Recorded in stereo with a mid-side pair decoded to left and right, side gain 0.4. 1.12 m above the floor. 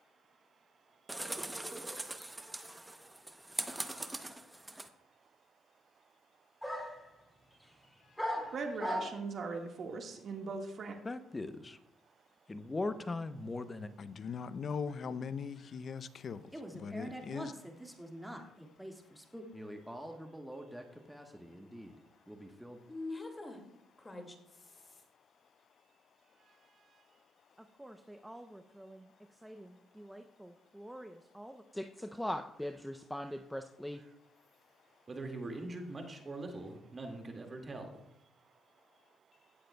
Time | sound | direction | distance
1.1 | a bird | 20° right | 0.8 m
6.6 | a dog barking | straight ahead | 4.5 m
8.5 | a woman speaking | 60° right | 1.6 m
11.1 | a man speaking | 20° left | 0.8 m
14.0 | a man speaking | 50° left | 0.6 m
16.5 | a woman speaking | 10° right | 2 m
19.5 | a man speaking | 10° right | 1.1 m
22.9 | a woman speaking | 15° left | 2 m
24.4 | a hiss | 35° left | 5 m
27.6 | a woman speaking | 10° right | 0.6 m
31.7 | a woman speaking | straight ahead | 0.5 m
35.1 | a man speaking | 40° right | 2 m